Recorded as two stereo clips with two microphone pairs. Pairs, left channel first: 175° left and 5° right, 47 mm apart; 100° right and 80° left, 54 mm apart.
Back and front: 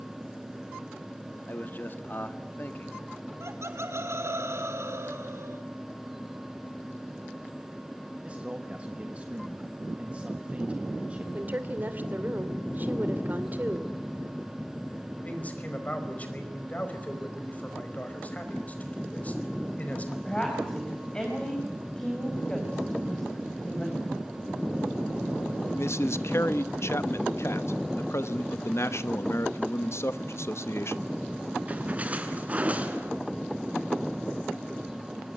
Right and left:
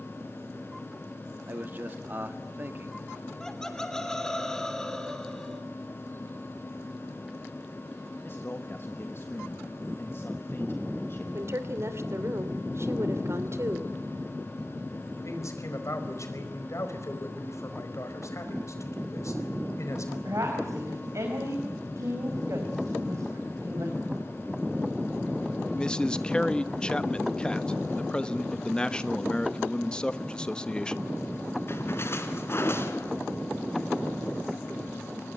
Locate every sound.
1.5 s a man speaking: 130° left, 1.8 m
3.4 s laughter: 20° right, 3 m
8.2 s a man speaking: 65° right, 1.3 m
11.3 s a woman speaking: 45° left, 3 m
15.2 s a man speaking: 125° right, 4.5 m
20.2 s a woman speaking: 105° left, 4.5 m
25.8 s a man speaking: 175° right, 1.0 m
31.7 s a splash: 60° right, 2.5 m